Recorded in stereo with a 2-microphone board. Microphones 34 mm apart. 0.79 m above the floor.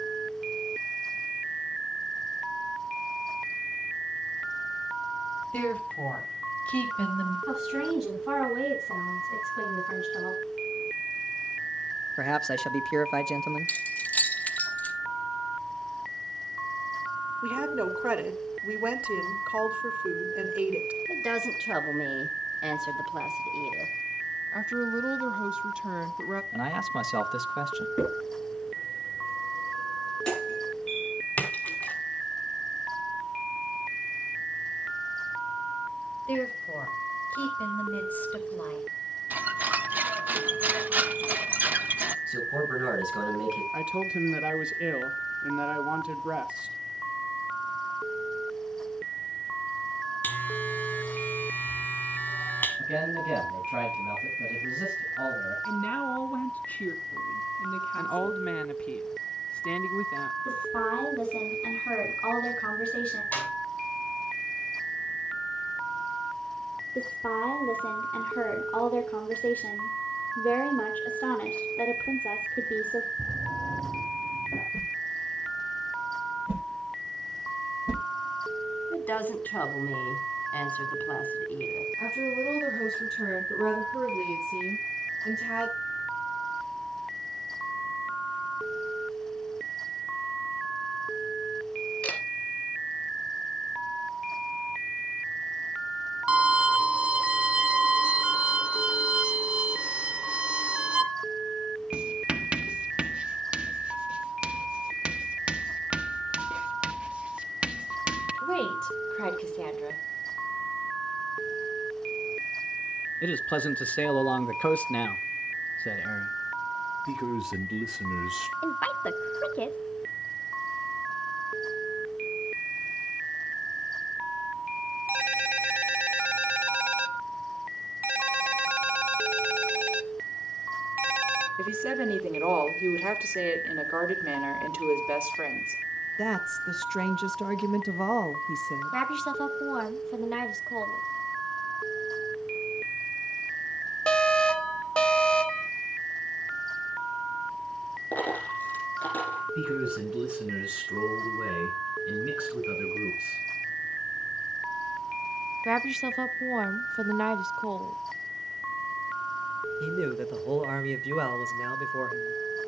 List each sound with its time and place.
5.5 s a woman speaking: 50° left (ahead or behind), 4.5 m; by 7.4 s 30° left (ahead or behind), 3.5 m
7.5 s a woman speaking: 10° right (ahead or behind), 8.5 m
12.2 s a man speaking: 15° left (ahead or behind), 0.8 m
13.7 s keys jangling: 55° left (ahead or behind), 1.1 m
17.4 s a woman speaking: 55° right (ahead or behind), 1.9 m
21.1 s a woman speaking: 15° right (ahead or behind), 2 m
24.5 s a woman speaking: 30° right (ahead or behind), 0.6 m
26.5 s a man speaking: 5° right (ahead or behind), 1.2 m
28.0 s a crack: 20° left (ahead or behind), 8.5 m
31.4 s a splash: 50° left (ahead or behind), 3 m
36.3 s a woman speaking: 55° left (ahead or behind), 3.5 m
39.3 s a squeak: 70° right (ahead or behind), 0.6 m
42.3 s a man speaking: 35° right (ahead or behind), 9.5 m
43.7 s a man speaking: 35° right (ahead or behind), 1.0 m
50.2 s a buzzer: 75° left (ahead or behind), 1.7 m
52.8 s a man speaking: 35° right (ahead or behind), 6 m
55.6 s a woman speaking: 60° left (ahead or behind), 1.6 m
58.0 s a woman speaking: 35° left (ahead or behind), 0.5 m
60.5 s a woman speaking: 30° left (ahead or behind), 8.5 m
63.3 s a clap: 50° left (ahead or behind), 6.5 m
67.0 s a woman speaking: 55° left (ahead or behind), 2 m
73.2 s a drawer: 75° left (ahead or behind), 3 m
74.7 s a whoosh: 60° right (ahead or behind), 2.5 m
78.9 s a woman speaking: 65° left (ahead or behind), 2.5 m
82.0 s a woman speaking: 5° right (ahead or behind), 7.5 m
92.0 s a camera shutter: 35° left (ahead or behind), 4.5 m
96.3 s a violin: 45° right (ahead or behind), 1.9 m
101.9 s writing: 35° right (ahead or behind), 0.9 m
108.4 s a woman speaking: 20° left (ahead or behind), 3 m
113.2 s a man speaking: 50° left (ahead or behind), 0.7 m
117.1 s a man speaking: 35° right (ahead or behind), 0.9 m
118.6 s a woman speaking: 50° left (ahead or behind), 0.7 m
125.1 s a ringtone: 70° right (ahead or behind), 0.7 m
131.6 s a woman speaking: 75° right (ahead or behind), 2.5 m
136.2 s a woman speaking: 10° left (ahead or behind), 0.6 m
138.9 s a woman speaking: 10° left (ahead or behind), 1.9 m
144.1 s an alarm: 30° left (ahead or behind), 0.9 m
148.1 s a dropped coin: 65° left (ahead or behind), 5.5 m
149.6 s a man speaking: 40° right (ahead or behind), 8.5 m
155.7 s a woman speaking: 10° right (ahead or behind), 0.6 m
159.8 s a man speaking: 5° right (ahead or behind), 1.0 m